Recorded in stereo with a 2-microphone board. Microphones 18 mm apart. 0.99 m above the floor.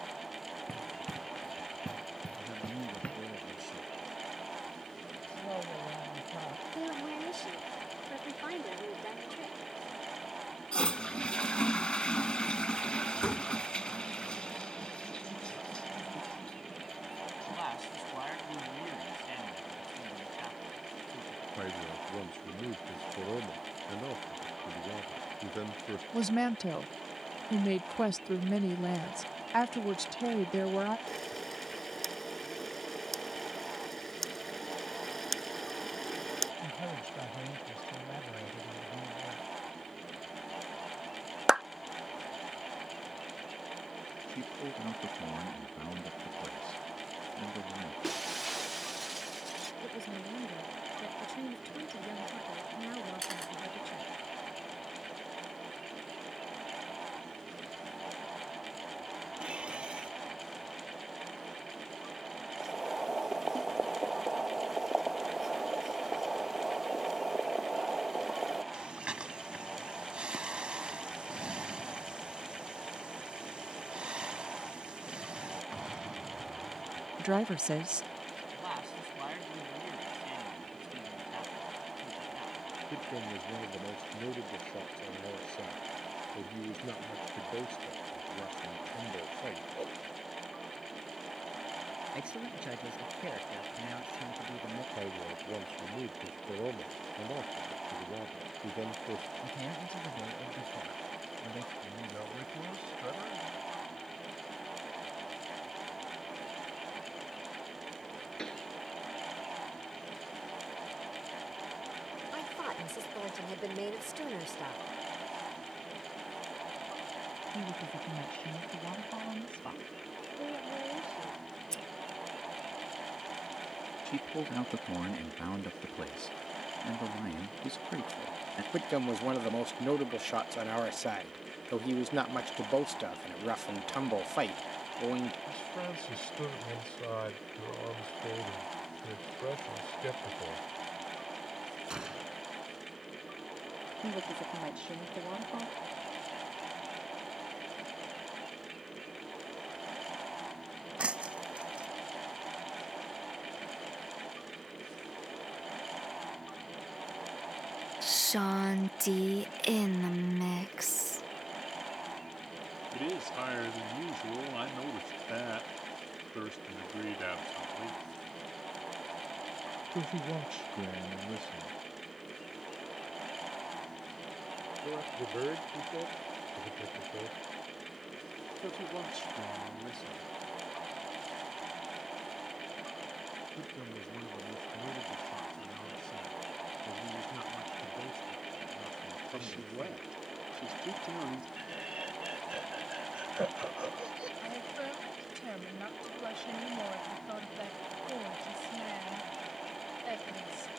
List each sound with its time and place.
0.7 s running footsteps: 45° left (ahead or behind); by 3.2 s 70° left (ahead or behind)
2.4 s a man speaking: 10° right (ahead or behind)
5.3 s a woman speaking: 70° left (ahead or behind)
6.8 s a woman speaking: 25° left (ahead or behind)
10.7 s a toilet flushing: 50° left (ahead or behind)
17.5 s a man speaking: 10° left (ahead or behind)
21.6 s a man speaking: 30° left (ahead or behind)
26.1 s a woman speaking: 25° left (ahead or behind)
31.1 s a camera shutter: 10° left (ahead or behind)
36.6 s a man speaking: 70° left (ahead or behind)
41.5 s a clap: 30° right (ahead or behind)
44.3 s a man speaking: 65° left (ahead or behind)
48.0 s breaking glass: centre (ahead or behind)
49.8 s a woman speaking: 15° left (ahead or behind)
53.2 s a camera shutter: 20° left (ahead or behind)
59.4 s dishes clattering: 60° right (ahead or behind)
62.6 s boiling: 30° right (ahead or behind)
68.7 s breathing: 60° right (ahead or behind)
75.7 s an explosion: 45° right (ahead or behind)
77.2 s a woman speaking: 55° right (ahead or behind)
78.5 s a man speaking: 45° right (ahead or behind)
82.9 s a man speaking: 45° left (ahead or behind)
89.8 s a whoosh: 50° left (ahead or behind)
92.1 s a man speaking: 60° right (ahead or behind)
95.0 s a man speaking: 50° right (ahead or behind)
99.4 s a man speaking: 85° left
101.8 s a man speaking: 55° right (ahead or behind)
108.4 s a pop: 30° left (ahead or behind)
112.3 s a woman speaking: 10° left (ahead or behind)
117.5 s a woman speaking: 70° left (ahead or behind)
120.4 s a woman speaking: 75° right (ahead or behind)
121.7 s scissors: 40° left (ahead or behind)
124.0 s a man speaking: 50° left (ahead or behind)
128.7 s a man speaking: 15° right (ahead or behind)
135.5 s a man speaking: 70° left (ahead or behind)
141.9 s a gunshot: 40° right (ahead or behind)
144.0 s a woman speaking: 70° right (ahead or behind)
151.0 s breaking glass: 80° right
158.0 s a woman speaking: 5° left (ahead or behind)
162.9 s a man speaking: 35° right (ahead or behind)
169.9 s a man speaking: 35° right (ahead or behind)
174.8 s a man speaking: 65° right (ahead or behind)
178.6 s a man speaking: 35° left (ahead or behind)
183.6 s a man speaking: 45° left (ahead or behind)
189.3 s a man speaking: 65° right (ahead or behind)
191.6 s laughter: 85° right
194.4 s a woman speaking: 25° right (ahead or behind)